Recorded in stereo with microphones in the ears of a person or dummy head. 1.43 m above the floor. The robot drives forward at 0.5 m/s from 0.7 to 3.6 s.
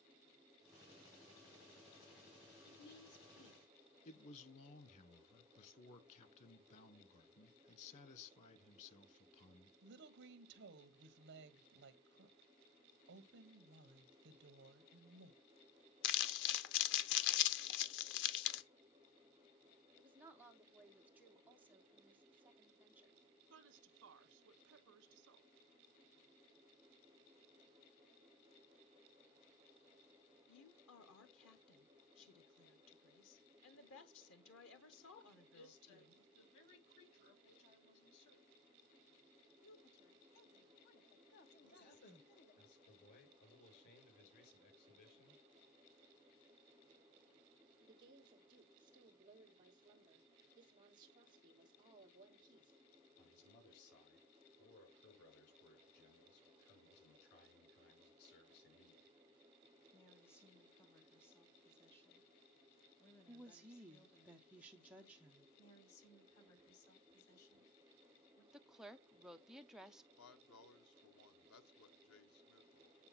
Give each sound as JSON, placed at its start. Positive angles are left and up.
{"t": 2.6, "sound": "a woman speaking", "side_deg": 70, "distance_m": 3.0}
{"t": 4.0, "sound": "a man speaking", "side_deg": 45, "distance_m": 1.1}
{"t": 9.8, "sound": "a woman speaking", "side_deg": -60, "distance_m": 1.1}
{"t": 16.0, "sound": "crumpling", "side_deg": 65, "distance_m": 0.8}
{"t": 20.0, "sound": "a woman speaking", "side_deg": -10, "distance_m": 1.4}
{"t": 23.5, "sound": "a woman speaking", "side_deg": -70, "distance_m": 1.4}
{"t": 30.5, "sound": "a woman speaking", "side_deg": 70, "distance_m": 0.9}
{"t": 35.5, "sound": "a woman speaking", "side_deg": 70, "distance_m": 4.0}
{"t": 39.6, "sound": "a woman speaking", "side_deg": 55, "distance_m": 1.1}
{"t": 41.6, "sound": "a man speaking", "side_deg": 65, "distance_m": 5.0}
{"t": 47.8, "sound": "a woman speaking", "side_deg": -20, "distance_m": 1.7}
{"t": 53.2, "sound": "a man speaking", "side_deg": 70, "distance_m": 5.5}
{"t": 59.9, "sound": "a woman speaking", "side_deg": 15, "distance_m": 2.5}
{"t": 63.3, "sound": "a woman speaking", "side_deg": -10, "distance_m": 0.7}
{"t": 65.6, "sound": "a woman speaking", "side_deg": 80, "distance_m": 5.5}
{"t": 68.5, "sound": "a woman speaking", "side_deg": 0, "distance_m": 0.5}
{"t": 70.2, "sound": "a man speaking", "side_deg": 85, "distance_m": 0.9}